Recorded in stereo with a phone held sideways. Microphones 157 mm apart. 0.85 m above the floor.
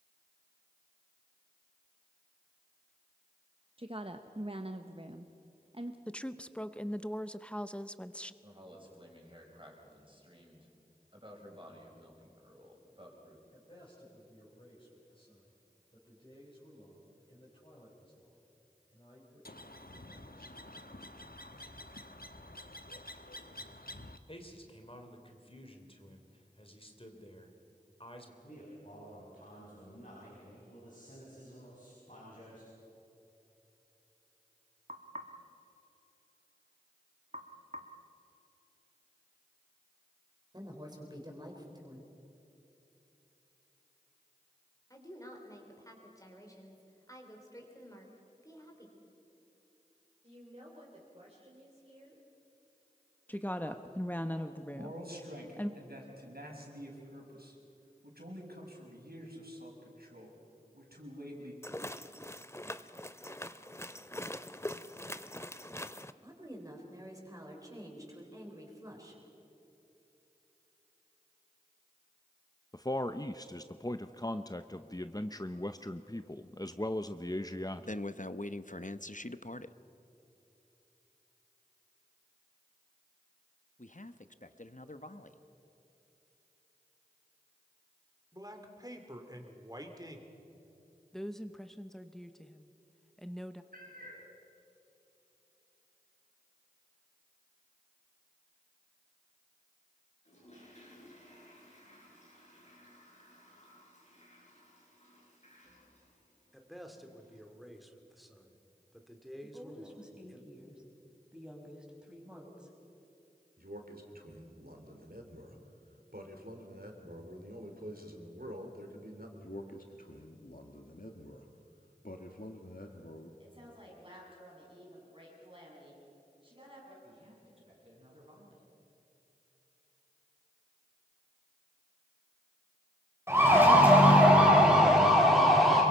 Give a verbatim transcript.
She got up and ran out of the room, and the troops broke in the doors of houses whence sh- Mahala's flaming hair crackled and streamed. About her body a milky curl, about Groot. At best, it would be a race with the sun, but the days were long and the twilight was long, and I couldn't wait to get home. Faces came out of the confusion to him as he stood there, eyes. We have fallen on times when nothing can equal the cynicism of sponges. Then the horse would be delightful to him. I do not make a pack of gyrations. I go straight to the mark. Be happy. Do you know what the question is here? She got up and ran out of the room. Moral strength and, and that tenacity of purpose, which only comes from years of self-control, were too lately. Oddly enough, Mary's pallor changed to an angry flush. The Far East is the point of contact of the adventuring Western people, as well as of the Asiatic. Then, without waiting for an answer, she departed. We half expected another volley. Black paper and white ink. Those impressions are dear to him, and no doubt. At best, it would be a race with the sun, but the days were long. The oldest was eight years, the youngest three months. York is between London and Edinburgh, but if London and Edinburgh were the only places in the world, there could be nothing. York is between London and Edinburgh, but if London and Edinburgh... It sounds like laughter on the eve of great calamity. She got up... We half expected another volley.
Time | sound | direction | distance
3.8 | a woman speaking | 35° right (ahead or behind) | 0.9 m
6.1 | a woman speaking | 5° left (ahead or behind) | 0.7 m
8.4 | a man speaking | 35° right (ahead or behind) | 5 m
13.5 | a man speaking | 35° left (ahead or behind) | 4.5 m
19.4 | a bird | 75° left (ahead or behind) | 1.0 m
24.3 | a man speaking | 35° left (ahead or behind) | 3 m
28.4 | a man speaking | 55° left (ahead or behind) | 7 m
34.9 | knocking | 45° right (ahead or behind) | 1.6 m
40.5 | a woman speaking | 25° right (ahead or behind) | 4.5 m
44.9 | a woman speaking | 20° left (ahead or behind) | 4 m
50.2 | a woman speaking | 35° right (ahead or behind) | 3.5 m
53.3 | a woman speaking | 10° left (ahead or behind) | 0.7 m
54.7 | a man speaking | 85° right | 5.5 m
61.6 | a rattle | 15° left (ahead or behind) | 0.6 m
66.2 | a woman speaking | 20° right (ahead or behind) | 4.5 m
72.7 | a man speaking | 25° left (ahead or behind) | 0.6 m
77.8 | a man speaking | 55° left (ahead or behind) | 0.7 m
83.8 | a man speaking | 55° left (ahead or behind) | 0.9 m
88.3 | a man speaking | 25° right (ahead or behind) | 2.5 m
91.1 | a woman speaking | centre (ahead or behind) | 0.9 m
93.7 | a cat meowing | 65° right (ahead or behind) | 4.5 m
100.2 | a toilet flushing | 45° left (ahead or behind) | 9 m
106.5 | a man speaking | centre (ahead or behind) | 2.5 m
109.4 | a woman speaking | 5° right (ahead or behind) | 5 m
113.6 | a man speaking | 70° right (ahead or behind) | 3 m
119.4 | a man speaking | 65° left (ahead or behind) | 1.4 m
123.4 | a woman speaking | 35° right (ahead or behind) | 7 m
127.0 | a man speaking | 40° right (ahead or behind) | 7.5 m
133.3 | a siren | 15° right (ahead or behind) | 4 m